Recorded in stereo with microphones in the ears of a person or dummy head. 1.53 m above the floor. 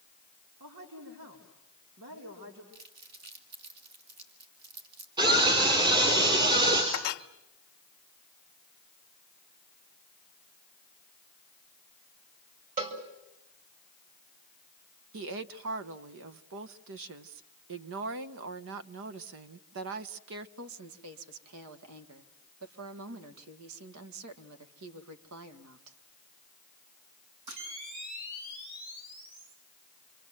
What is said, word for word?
I'll hide you in the house. Maddie will hide you. He ate heartily of both dishes, ignoring or not noticing that I scared. Wilson's face was pale with anger, but for a moment or two he seemed uncertain whether he would reply or not.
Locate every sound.
0.6 s a man speaking: 65° right (ahead or behind), 4.5 m
2.7 s crumpling: 55° right (ahead or behind), 3 m
5.2 s a scream: 25° right (ahead or behind), 4.5 m
6.9 s a clink: 55° left (ahead or behind), 1.3 m
12.8 s a cowbell: 40° right (ahead or behind), 3.5 m
15.1 s a woman speaking: 55° right (ahead or behind), 0.7 m
20.6 s a woman speaking: 80° right, 2 m
27.5 s a camera shutter: 70° right (ahead or behind), 6 m